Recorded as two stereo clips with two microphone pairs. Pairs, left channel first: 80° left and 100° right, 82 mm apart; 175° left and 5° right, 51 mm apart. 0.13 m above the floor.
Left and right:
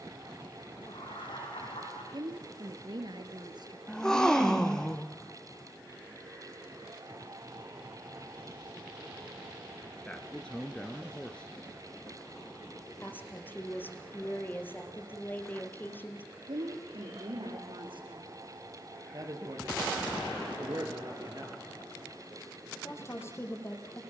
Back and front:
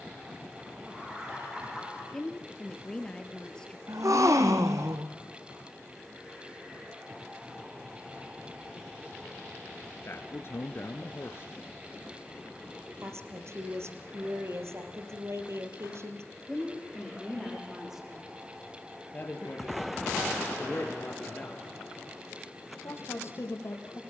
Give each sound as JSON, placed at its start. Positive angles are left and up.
{"t": 0.8, "sound": "laughter", "azimuth_deg": 65, "distance_m": 8.5}
{"t": 2.1, "sound": "a woman speaking", "azimuth_deg": -115, "distance_m": 2.0}
{"t": 3.9, "sound": "a gasp", "azimuth_deg": -5, "distance_m": 1.6}
{"t": 10.1, "sound": "a man speaking", "azimuth_deg": 155, "distance_m": 1.6}
{"t": 13.0, "sound": "a woman speaking", "azimuth_deg": 15, "distance_m": 4.0}
{"t": 16.5, "sound": "a woman speaking", "azimuth_deg": -90, "distance_m": 7.5}
{"t": 19.1, "sound": "a woman speaking", "azimuth_deg": -135, "distance_m": 2.5}
{"t": 22.8, "sound": "a woman speaking", "azimuth_deg": 140, "distance_m": 4.5}